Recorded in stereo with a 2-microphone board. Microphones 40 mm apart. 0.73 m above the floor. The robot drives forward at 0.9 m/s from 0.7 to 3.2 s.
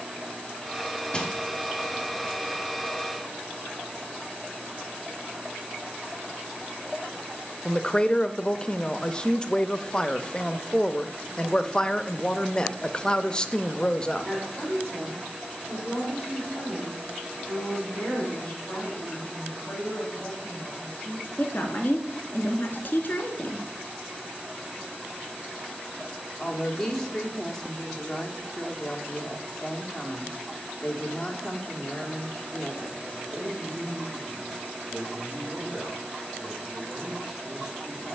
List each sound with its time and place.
1.1 s crushing: 20° left (ahead or behind), 1.2 m
7.7 s a woman speaking: 20° left (ahead or behind), 0.5 m
14.2 s a woman speaking: 20° left (ahead or behind), 5.5 m
19.4 s a woman speaking: 45° left (ahead or behind), 4.5 m
21.4 s a woman speaking: 45° left (ahead or behind), 1.6 m
26.4 s a woman speaking: 15° left (ahead or behind), 1.5 m
33.0 s a man speaking: 15° left (ahead or behind), 5.5 m